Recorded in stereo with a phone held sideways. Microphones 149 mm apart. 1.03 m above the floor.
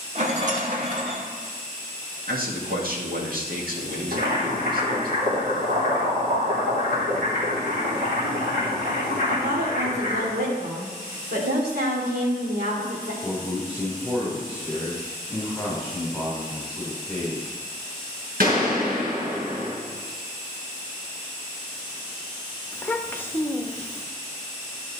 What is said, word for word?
As to the question of whether stakes and winnings are but no sound came from the opposite side. What would seem horrible, spirit, and crouched in the bottom of the cave.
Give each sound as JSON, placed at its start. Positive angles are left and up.
{"t": 0.1, "sound": "a rattle", "side_deg": -55, "distance_m": 2.0}
{"t": 2.3, "sound": "a man speaking", "side_deg": -70, "distance_m": 1.9}
{"t": 4.1, "sound": "boiling", "side_deg": -80, "distance_m": 3.5}
{"t": 9.3, "sound": "a woman speaking", "side_deg": -80, "distance_m": 2.5}
{"t": 13.2, "sound": "a man speaking", "side_deg": -10, "distance_m": 3.5}
{"t": 18.4, "sound": "a gunshot", "side_deg": -70, "distance_m": 4.0}
{"t": 22.7, "sound": "a child speaking", "side_deg": 10, "distance_m": 0.8}